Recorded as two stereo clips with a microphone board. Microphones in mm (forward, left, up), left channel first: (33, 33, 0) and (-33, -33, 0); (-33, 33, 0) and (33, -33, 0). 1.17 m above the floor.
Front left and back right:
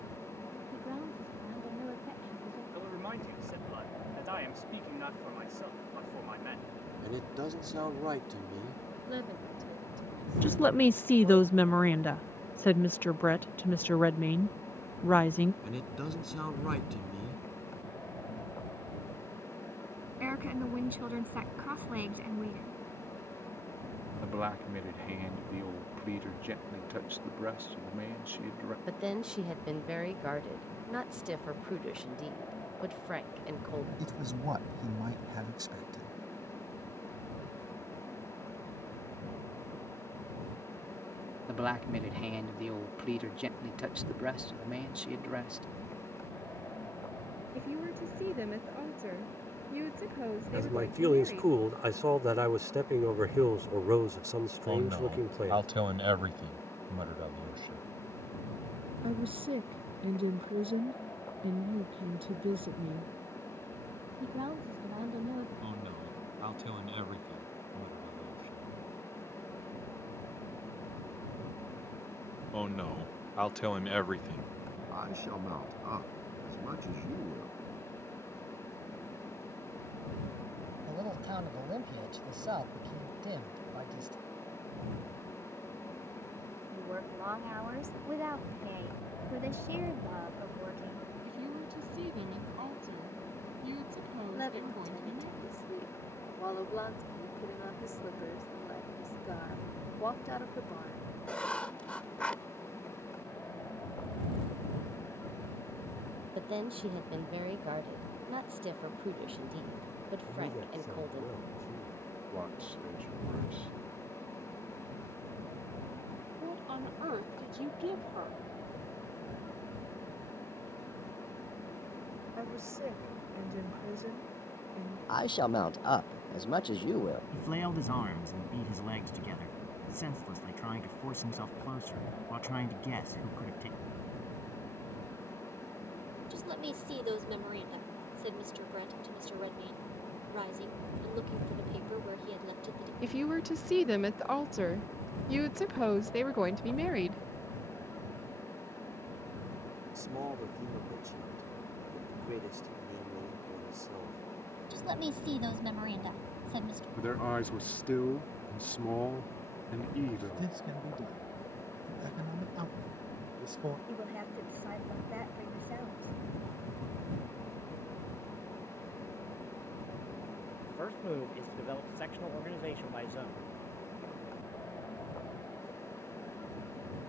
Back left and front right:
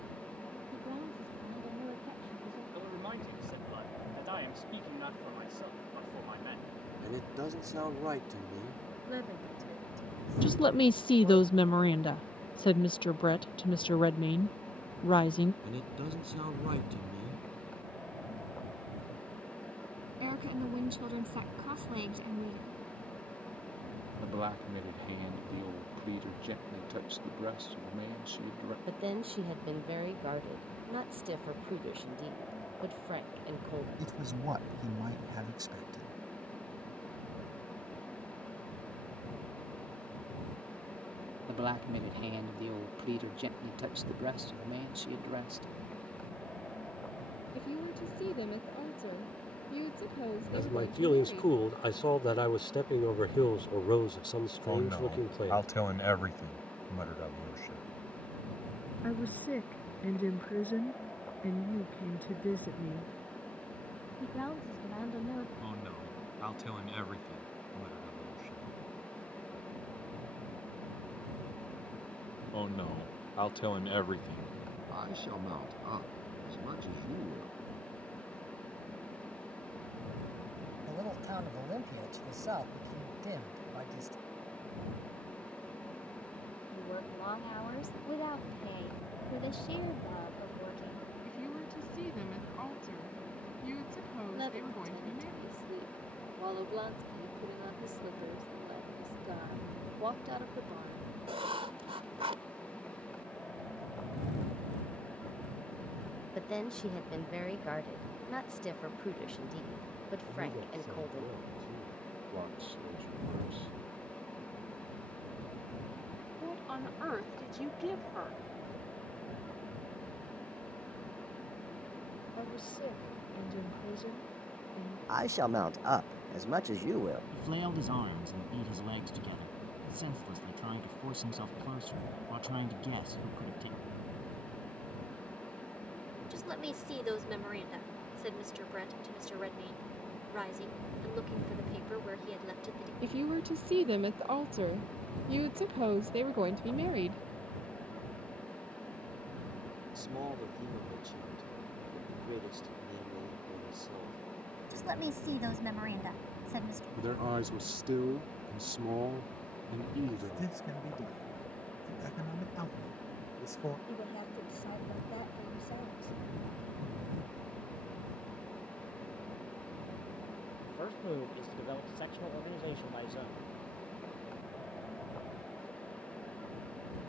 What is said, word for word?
The ground is fine, there are no effects. I will remind you, said Blood, that I am speaking not for myself, but for my men. And it doesn't sound right to me. Just let me see those memoranda, said Mister Brett to Mister Redmayne, rising. And it doesn't sound right to me. Erica and the Wind Children sat cross-legged and waited. The black-knitted hand of the old pleader gently touched the breast of the man she had directed. But then she had been very guarded, not stiff or prudish indeed, but frank and cold. It was what he might have expected. The black-knitted hand of the old pleader gently touched the breast of the man she addressed. If you were to see them at the altar, you would suppose they As were my feelings cooled, I saw that I was stepping over hills or rows of some strange-looking oh, no. plant. I'll tell him everything, muttered Alyosha. I was sick and imprisoned, and you came to visit me. The grounds is grand on no... Oh no, I'll tell him everything, muttered Alyosha. Oh no, I'll tell him everything. I shall mount up as much as you will. The little town of Olympia to the south became dimmed by distance. You work long hours without pay for the sheer love of working. If you were to see them at the altar, you would suppose Levin they were going to be married. To sleep, while Oblonsky, putting on his slippers and lighting a cigar, walked out of the barn. But then she had been very guarded, not stiff or prudish indeed, but frank and cold. Well, too. What stage of grace? What on earth did you give her? I was sick and in prison. And I shall mount up as much as you will. He flailed his arms and beat his legs together, senselessly trying to force himself closer while trying to guess who could have taken. Just let me see those memoranda, said Mister Brett to Mister Redmayne, rising and looking for the paper where he had left it. The if you were to see them at the altar, you would suppose they were going to be married. Small the theme of my chant, yet the greatest, namely oneself. Just let me see those memoranda, said Mister But their eyes were still and small and eager. This can be done. The economic outlook is for... You will have to decide about that for yourselves. The first move is to develop sectional organization by zone.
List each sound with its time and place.
0.7 s a woman speaking: 70° right
2.7 s a man speaking: 80° right
7.0 s a man speaking: 95° right
9.1 s a woman speaking: 100° right
10.4 s a woman speaking: 110° left
15.6 s a man speaking: 50° right
20.2 s a woman speaking: 65° right
24.2 s a man speaking: 70° right
28.9 s a woman speaking: 55° right
34.0 s a man speaking: 90° right
41.5 s a man speaking: 60° right
47.5 s a woman speaking: 155° left
50.5 s a man speaking: 170° left
54.7 s a man speaking: 165° right
59.0 s a woman speaking: 150° right
64.2 s a woman speaking: 145° right
65.6 s a man speaking: 130° right
72.5 s a man speaking: 125° left
74.9 s a man speaking: 75° right
80.9 s a man speaking: 95° right
86.7 s a woman speaking: 160° left
91.2 s a woman speaking: 145° right
94.3 s a woman speaking: 15° right
101.3 s writing: 35° right
106.3 s a woman speaking: 145° right
110.2 s a man speaking: 15° right
112.3 s a man speaking: 60° right
116.4 s a woman speaking: 130° right
122.4 s a woman speaking: 165° left
125.1 s a man speaking: 10° left
127.3 s a man speaking: 20° right
136.3 s a woman speaking: 125° right
143.0 s a woman speaking: 45° right
149.9 s a man speaking: 80° right
154.7 s a woman speaking: 105° right
156.9 s a man speaking: 30° right
160.2 s a man speaking: 170° right
163.9 s a woman speaking: 155° left
170.6 s a man speaking: 110° left